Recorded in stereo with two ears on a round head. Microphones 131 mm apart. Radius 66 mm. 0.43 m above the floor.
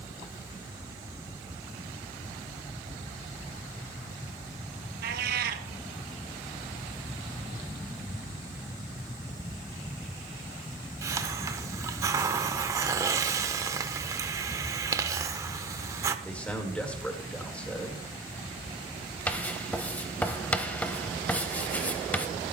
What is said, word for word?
They sound desperate, Gal said.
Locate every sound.
5.0 s a cat meowing: 70° right (ahead or behind), 0.9 m
11.0 s a hiss: 20° right (ahead or behind), 0.6 m
16.2 s a man speaking: 10° left (ahead or behind), 1.6 m
19.3 s writing: 10° left (ahead or behind), 0.8 m